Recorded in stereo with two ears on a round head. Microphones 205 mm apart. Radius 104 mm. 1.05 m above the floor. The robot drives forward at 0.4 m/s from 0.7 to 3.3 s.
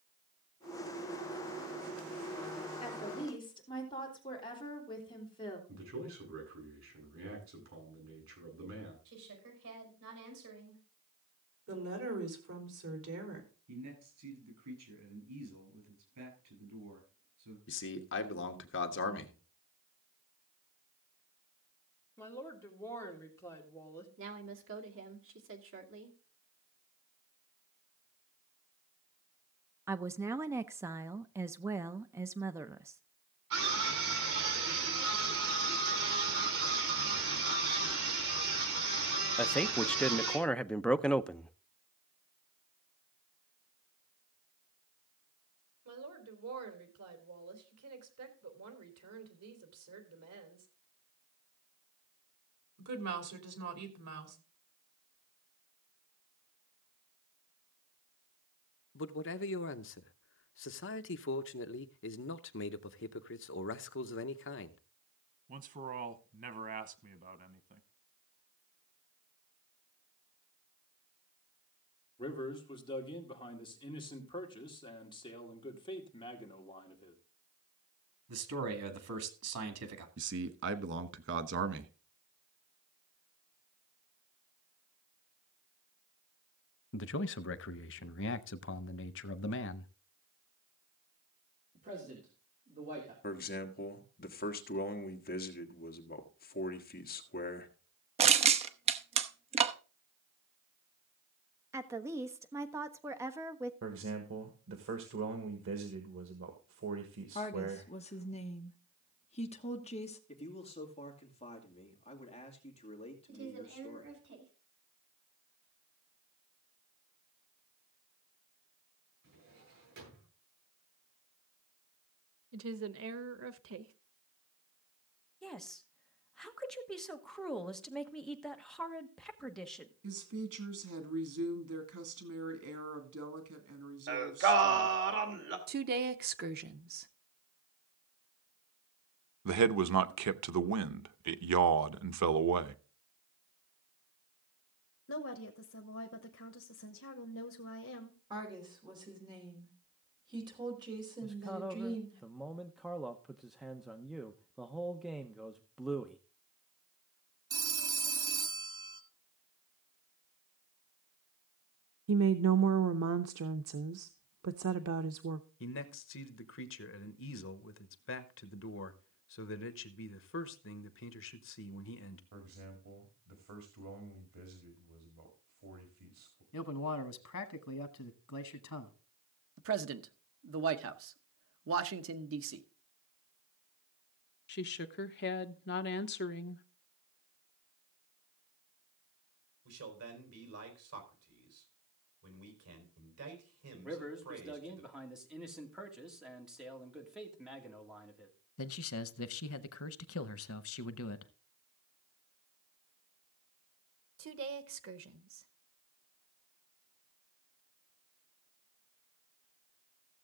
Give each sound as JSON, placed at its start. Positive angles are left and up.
{"t": 2.8, "sound": "a woman speaking", "side_deg": 25, "distance_m": 3.0}
{"t": 5.7, "sound": "a man speaking", "side_deg": -65, "distance_m": 9.0}
{"t": 9.1, "sound": "a woman speaking", "side_deg": -80, "distance_m": 6.0}
{"t": 11.7, "sound": "a woman speaking", "side_deg": -65, "distance_m": 4.5}
{"t": 13.7, "sound": "a man speaking", "side_deg": -80, "distance_m": 9.5}
{"t": 17.7, "sound": "a man speaking", "side_deg": 60, "distance_m": 1.5}
{"t": 22.2, "sound": "a woman speaking", "side_deg": 15, "distance_m": 2.5}
{"t": 24.2, "sound": "a woman speaking", "side_deg": -65, "distance_m": 2.5}
{"t": 29.9, "sound": "a woman speaking", "side_deg": -10, "distance_m": 0.5}
{"t": 33.5, "sound": "a scream", "side_deg": -75, "distance_m": 8.5}
{"t": 39.4, "sound": "a man speaking", "side_deg": 5, "distance_m": 0.6}
{"t": 45.9, "sound": "a woman speaking", "side_deg": -80, "distance_m": 3.0}
{"t": 52.8, "sound": "a woman speaking", "side_deg": -80, "distance_m": 3.0}
{"t": 59.0, "sound": "a man speaking", "side_deg": 60, "distance_m": 0.8}
{"t": 65.5, "sound": "a man speaking", "side_deg": -35, "distance_m": 0.9}
{"t": 72.2, "sound": "a man speaking", "side_deg": 20, "distance_m": 2.0}
{"t": 78.3, "sound": "a man speaking", "side_deg": -75, "distance_m": 2.5}
{"t": 80.2, "sound": "a man speaking", "side_deg": -50, "distance_m": 1.1}
{"t": 86.9, "sound": "a man speaking", "side_deg": 50, "distance_m": 0.6}
{"t": 91.8, "sound": "a man speaking", "side_deg": -35, "distance_m": 3.0}
{"t": 93.2, "sound": "a man speaking", "side_deg": 45, "distance_m": 1.5}
{"t": 98.2, "sound": "crushing", "side_deg": -30, "distance_m": 0.9}
{"t": 101.7, "sound": "a woman speaking", "side_deg": -10, "distance_m": 1.2}
{"t": 103.8, "sound": "a man speaking", "side_deg": -60, "distance_m": 1.5}
{"t": 107.3, "sound": "a woman speaking", "side_deg": 30, "distance_m": 1.1}
{"t": 110.3, "sound": "a man speaking", "side_deg": 30, "distance_m": 2.5}
{"t": 113.3, "sound": "a woman speaking", "side_deg": -55, "distance_m": 5.5}
{"t": 119.2, "sound": "a drawer", "side_deg": -65, "distance_m": 10.0}
{"t": 122.5, "sound": "a woman speaking", "side_deg": -60, "distance_m": 0.8}
{"t": 125.4, "sound": "a woman speaking", "side_deg": 5, "distance_m": 1.2}
{"t": 130.0, "sound": "a woman speaking", "side_deg": -65, "distance_m": 2.0}
{"t": 134.1, "sound": "singing", "side_deg": -55, "distance_m": 2.0}
{"t": 135.7, "sound": "a woman speaking", "side_deg": -45, "distance_m": 0.8}
{"t": 139.4, "sound": "a man speaking", "side_deg": -75, "distance_m": 0.7}
{"t": 145.1, "sound": "a woman speaking", "side_deg": 60, "distance_m": 1.2}
{"t": 148.3, "sound": "a woman speaking", "side_deg": -20, "distance_m": 4.5}
{"t": 151.2, "sound": "a man speaking", "side_deg": 0, "distance_m": 0.7}
{"t": 157.5, "sound": "a phone ringing", "side_deg": -15, "distance_m": 1.2}
{"t": 162.1, "sound": "a woman speaking", "side_deg": -65, "distance_m": 0.6}
{"t": 165.6, "sound": "a man speaking", "side_deg": 60, "distance_m": 1.0}
{"t": 172.3, "sound": "a man speaking", "side_deg": -85, "distance_m": 1.9}
{"t": 176.5, "sound": "a man speaking", "side_deg": 75, "distance_m": 1.1}
{"t": 179.6, "sound": "a man speaking", "side_deg": -65, "distance_m": 1.0}
{"t": 184.5, "sound": "a woman speaking", "side_deg": 50, "distance_m": 0.8}
{"t": 189.7, "sound": "a man speaking", "side_deg": -80, "distance_m": 4.5}
{"t": 193.8, "sound": "a man speaking", "side_deg": -5, "distance_m": 2.5}
{"t": 198.6, "sound": "a man speaking", "side_deg": 65, "distance_m": 0.7}
{"t": 204.2, "sound": "a woman speaking", "side_deg": -60, "distance_m": 1.0}